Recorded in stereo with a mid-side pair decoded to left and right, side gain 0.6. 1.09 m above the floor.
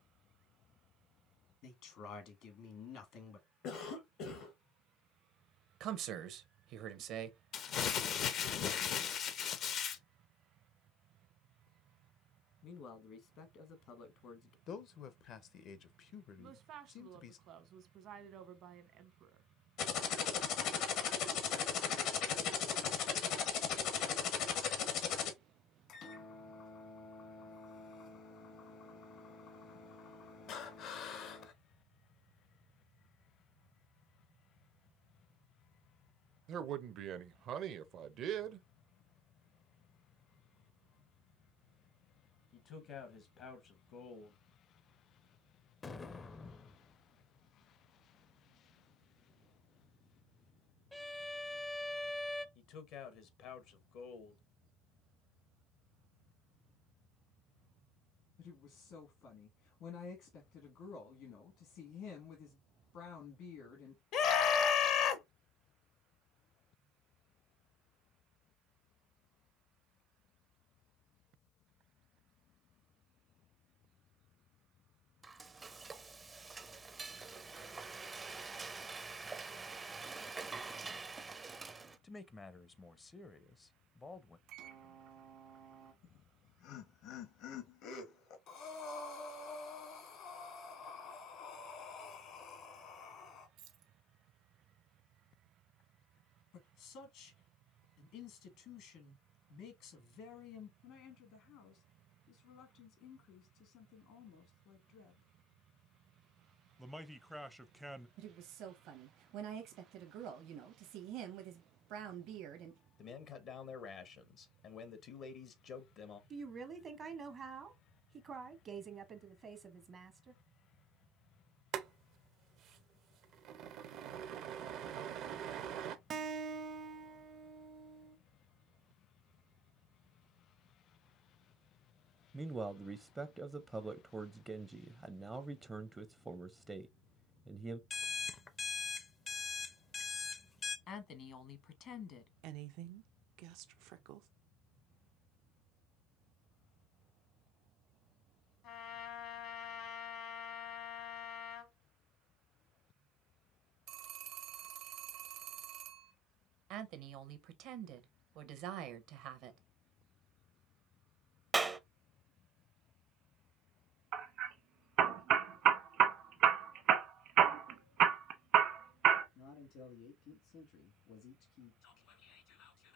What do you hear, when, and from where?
1.6 s a man speaking: 70° left, 1.5 m
3.6 s a cough: 65° left, 1.1 m
5.8 s a man speaking: 60° right, 0.8 m
7.5 s crumpling: 55° left, 0.6 m
12.6 s a man speaking: 60° left, 1.1 m
14.7 s a man speaking: 55° left, 0.7 m
16.4 s a woman speaking: 55° right, 0.9 m
19.8 s typing on a keyboard: 70° left, 1.1 m
25.9 s a microwave: 60° left, 1.2 m
30.5 s breathing: 60° left, 0.8 m
36.5 s a man speaking: 55° right, 0.6 m
42.5 s a man speaking: 60° left, 1.0 m
45.8 s an explosion: 25° left, 0.5 m
50.9 s a violin: 5° left, 0.6 m
52.5 s a man speaking: 65° left, 0.9 m
58.4 s a woman speaking: 65° left, 1.5 m
64.1 s a scream: 65° left, 0.8 m
75.2 s frying: 20° right, 0.5 m
82.0 s a man speaking: 20° left, 0.5 m
84.5 s a microwave: 65° right, 1.1 m
86.0 s laughter: 65° left, 1.1 m
88.5 s breathing: 60° left, 1.2 m
93.6 s keys jangling: 65° right, 1.2 m
96.5 s a man speaking: 70° left, 1.5 m
100.8 s a woman speaking: 70° left, 1.5 m
106.8 s a man speaking: straight ahead, 0.5 m
108.2 s a woman speaking: 70° right, 1.0 m
113.0 s a man speaking: 55° left, 0.7 m
116.3 s a woman speaking: 40° right, 0.7 m
121.7 s boiling: 60° right, 0.7 m
126.1 s a guitar: 40° right, 0.6 m
132.3 s a man speaking: 15° right, 0.5 m
137.9 s an alarm clock: 30° left, 0.5 m
140.9 s a woman speaking: 50° left, 1.0 m
142.4 s a woman speaking: 70° right, 0.5 m
148.6 s a trumpet: 65° left, 1.3 m
153.9 s a phone ringing: 60° right, 0.7 m
156.7 s a woman speaking: 70° right, 0.9 m
161.5 s a clap: 20° right, 0.5 m
164.1 s hammering: 60° right, 1.0 m
169.3 s a man speaking: 70° left, 1.7 m
171.8 s whispering: 70° left, 1.6 m